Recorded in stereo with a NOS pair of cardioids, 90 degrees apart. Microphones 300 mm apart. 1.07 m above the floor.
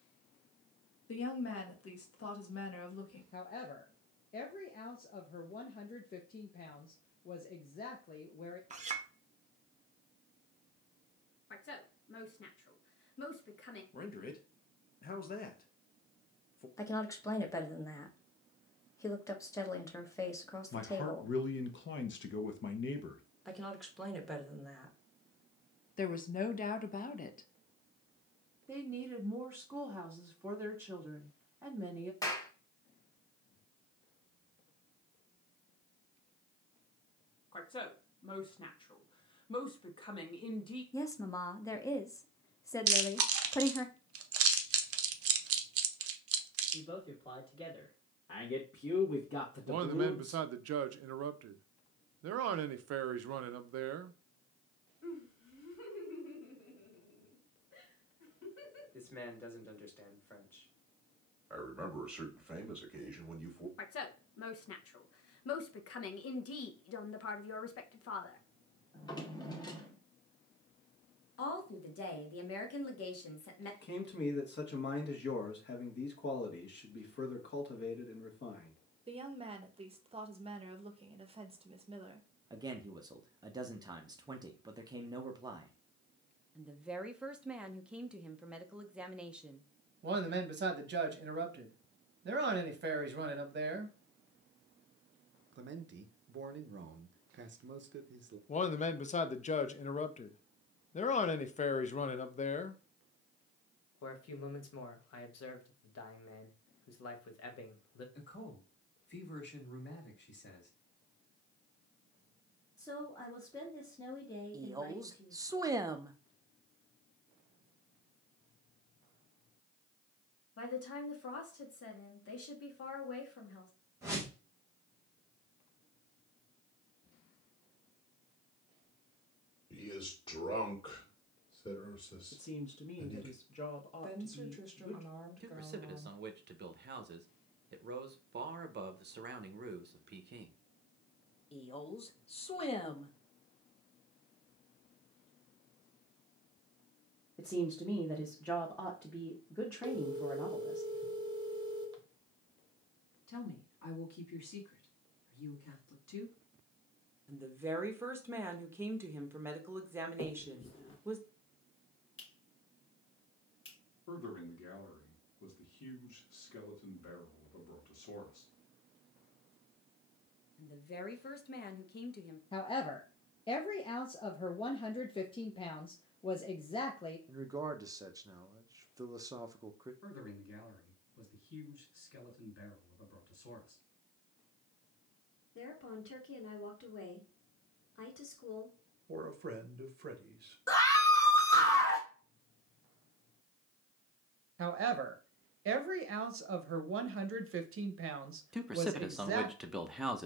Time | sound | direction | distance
1.1 | a woman speaking | 55° left | 1.3 m
3.3 | a woman speaking | 30° left | 0.6 m
8.7 | a clink | 25° right | 0.8 m
11.5 | a woman speaking | 45° left | 1.3 m
13.9 | a man speaking | 30° left | 0.8 m
16.8 | a woman speaking | 10° left | 0.9 m
20.7 | a man speaking | 40° left | 0.8 m
23.4 | a woman speaking | straight ahead | 1.2 m
26.0 | a woman speaking | 30° left | 0.7 m
28.7 | a woman speaking | 10° right | 1.7 m
32.2 | a clap | 10° left | 1.1 m
37.5 | a woman speaking | 15° left | 1.1 m
40.9 | a woman speaking | 10° left | 0.7 m
42.9 | chewing | 55° right | 0.6 m
46.7 | a man speaking | 20° left | 1.6 m
48.3 | a man speaking | 45° left | 1.3 m
49.7 | a man speaking | 60° right | 0.5 m
55.0 | laughter | 50° left | 2 m
58.9 | a man speaking | 5° left | 1.5 m
61.5 | a man speaking | 5° right | 1.5 m
63.8 | a woman speaking | 55° left | 0.8 m
68.9 | a drawer | 15° left | 1.1 m
71.4 | a woman speaking | 55° left | 1.3 m
73.8 | a man speaking | 40° left | 1.4 m
79.1 | a woman speaking | 20° right | 0.9 m
82.5 | a man speaking | 15° right | 0.6 m
86.5 | a woman speaking | 5° right | 0.5 m
90.0 | a man speaking | 40° right | 1.0 m
95.5 | a man speaking | 40° right | 0.7 m
98.5 | a man speaking | 25° left | 0.5 m
104.0 | a man speaking | 60° left | 1.0 m
108.2 | a man speaking | 40° left | 2.0 m
112.8 | a woman speaking | 10° left | 1.2 m
114.5 | a woman speaking | 10° right | 0.6 m
120.6 | a woman speaking | 60° left | 1.3 m
124.0 | a whoosh | 10° right | 1.3 m
129.7 | a man speaking | 20° left | 1.8 m
132.3 | a woman speaking | 25° left | 1.0 m
134.0 | a woman speaking | straight ahead | 1.1 m
135.4 | a man speaking | 35° right | 0.8 m
141.5 | a woman speaking | 20° left | 0.8 m
147.4 | a woman speaking | 5° left | 1.1 m
149.8 | a phone ringing | 15° right | 1.0 m
153.3 | a woman speaking | 60° left | 1.9 m
157.3 | a woman speaking | 10° right | 0.9 m
160.2 | a finger snap | 45° left | 1.4 m
164.1 | a man speaking | 60° left | 1.5 m
170.6 | a woman speaking | 35° left | 0.8 m
172.5 | a woman speaking | 20° left | 0.6 m
177.3 | a man speaking | 10° right | 0.6 m
180.0 | a man speaking | 55° left | 2.5 m
185.6 | a woman speaking | 45° left | 1.9 m
189.1 | a man speaking | 35° right | 0.8 m
190.7 | a scream | 10° left | 1.4 m
194.6 | a woman speaking | 50° right | 0.8 m
198.5 | a man speaking | straight ahead | 0.7 m